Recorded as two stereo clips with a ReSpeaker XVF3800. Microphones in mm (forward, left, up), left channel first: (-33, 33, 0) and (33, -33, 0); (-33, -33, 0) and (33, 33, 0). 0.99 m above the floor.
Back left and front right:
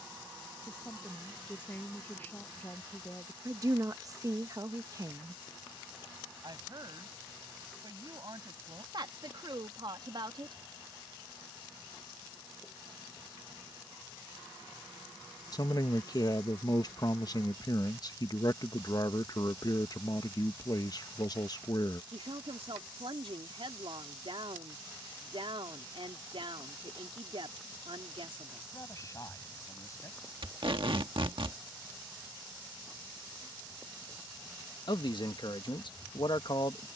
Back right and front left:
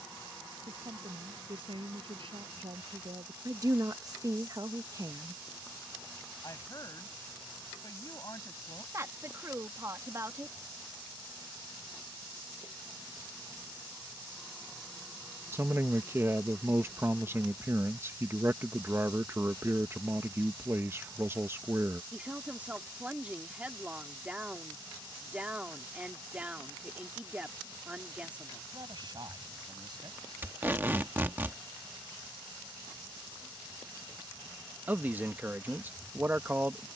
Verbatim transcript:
The company is saying we could track home to where the... I do not see how we can. I've heard, but you aren't a clone. That's the cruel part about it. Summoning the cab of most promising appearance, he directed the driver to repair to Montague Place, Russell Square. He felt himself plunging headlong down, down, and down to empty depths unguessable. Rather shy in some respects. Of these encouragements, what are called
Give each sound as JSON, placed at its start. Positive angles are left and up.
{"t": 0.7, "sound": "a woman speaking", "azimuth_deg": 65}
{"t": 3.5, "sound": "a woman speaking", "azimuth_deg": 0}
{"t": 6.4, "sound": "a woman speaking", "azimuth_deg": -85}
{"t": 8.9, "sound": "a woman speaking", "azimuth_deg": -10}
{"t": 15.5, "sound": "a man speaking", "azimuth_deg": 105}
{"t": 22.1, "sound": "a woman speaking", "azimuth_deg": -30}
{"t": 28.7, "sound": "a man speaking", "azimuth_deg": 80}
{"t": 30.4, "sound": "tape being pulled", "azimuth_deg": -25}
{"t": 34.9, "sound": "a man speaking", "azimuth_deg": 110}